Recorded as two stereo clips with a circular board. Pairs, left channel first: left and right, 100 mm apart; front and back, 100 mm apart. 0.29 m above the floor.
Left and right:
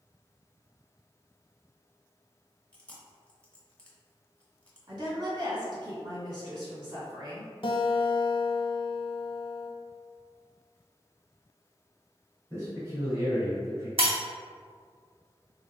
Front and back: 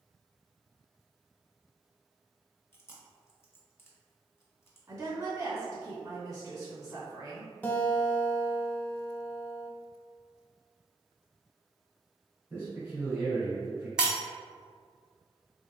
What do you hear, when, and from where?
2.7 s chewing: 25° left, 0.9 m
4.9 s a woman speaking: 125° right, 2.0 m
7.6 s a guitar: 70° left, 0.5 m
12.5 s a man speaking: 125° right, 1.8 m
14.0 s breaking glass: 100° right, 0.9 m